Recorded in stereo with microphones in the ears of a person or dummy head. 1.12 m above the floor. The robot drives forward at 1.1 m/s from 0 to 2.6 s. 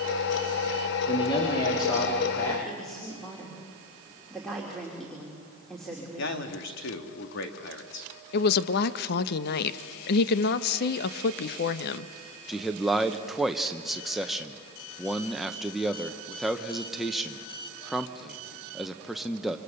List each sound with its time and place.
1.1 s a man speaking: 30° left (ahead or behind), 2.5 m; by 2.5 s 20° left (ahead or behind), 4 m
2.6 s a woman speaking: 5° left (ahead or behind), 3 m
6.2 s a man speaking: 65° left (ahead or behind), 1.9 m
8.3 s a woman speaking: 60° left (ahead or behind), 0.9 m
12.5 s a man speaking: 5° left (ahead or behind), 1.0 m